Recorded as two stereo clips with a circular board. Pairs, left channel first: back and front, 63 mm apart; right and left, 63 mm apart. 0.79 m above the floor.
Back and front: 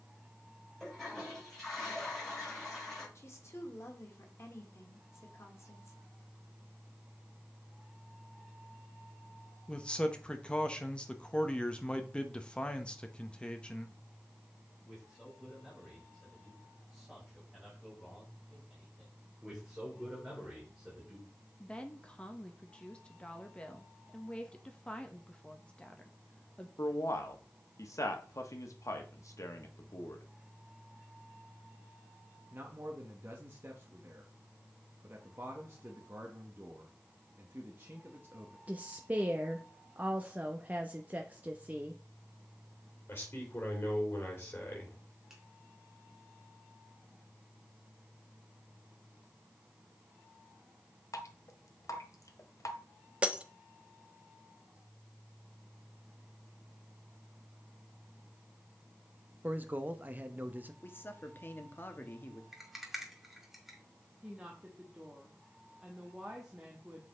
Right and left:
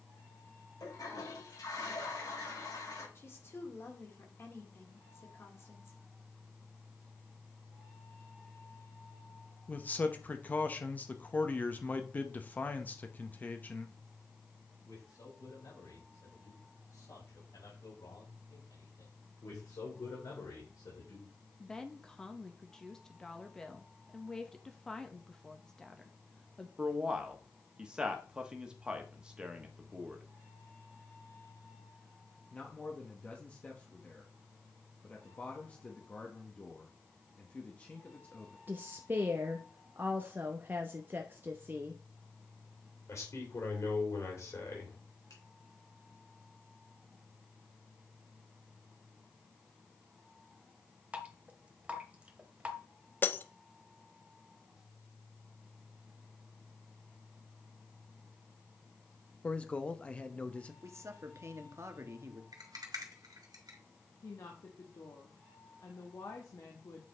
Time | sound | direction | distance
0.8 | a toilet flushing | 95° right | 4.5 m
3.1 | a woman speaking | 135° right | 1.8 m
9.7 | a man speaking | 120° right | 0.9 m
14.8 | a man speaking | 90° right | 4.5 m
19.4 | a man speaking | 80° right | 3 m
21.6 | a woman speaking | 150° right | 1.0 m
26.8 | a man speaking | 165° left | 1.3 m
32.5 | a man speaking | 35° right | 1.0 m
38.7 | a woman speaking | 50° left | 0.6 m
43.1 | a man speaking | 125° right | 3 m
45.3 | a finger snap | 85° right | 2.5 m
51.1 | dripping | 160° left | 1.0 m
53.2 | breaking glass | 55° right | 0.6 m
59.4 | a man speaking | 35° right | 0.7 m
60.8 | a man speaking | 130° left | 1.0 m
62.5 | a rattle | 90° left | 1.8 m
64.2 | a woman speaking | 75° right | 1.2 m